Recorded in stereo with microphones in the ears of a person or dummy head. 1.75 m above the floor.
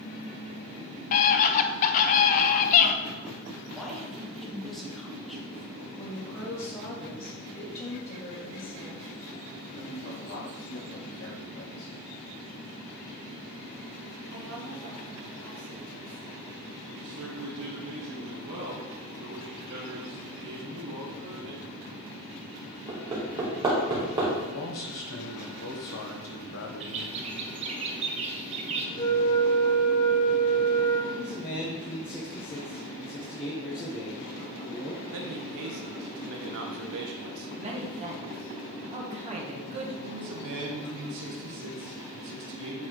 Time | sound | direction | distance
1.1 | a scream | 45° left (ahead or behind) | 0.8 m
3.7 | a man speaking | centre (ahead or behind) | 1.4 m
6.0 | a woman speaking | 30° left (ahead or behind) | 2 m
9.7 | a man speaking | 80° left | 3 m
14.3 | a woman speaking | 70° right (ahead or behind) | 1.0 m
16.9 | a man speaking | 65° right (ahead or behind) | 1.5 m
22.9 | hammering | 20° right (ahead or behind) | 1.2 m
24.4 | a man speaking | 70° left (ahead or behind) | 1.3 m
26.8 | a bird | 35° right (ahead or behind) | 1.0 m
29.0 | a flute | 35° left (ahead or behind) | 3 m
31.1 | a man speaking | 25° left (ahead or behind) | 1.1 m
35.1 | a man speaking | 70° right (ahead or behind) | 1.1 m
37.6 | a man speaking | 35° right (ahead or behind) | 1.5 m
40.0 | a man speaking | 65° right (ahead or behind) | 1.3 m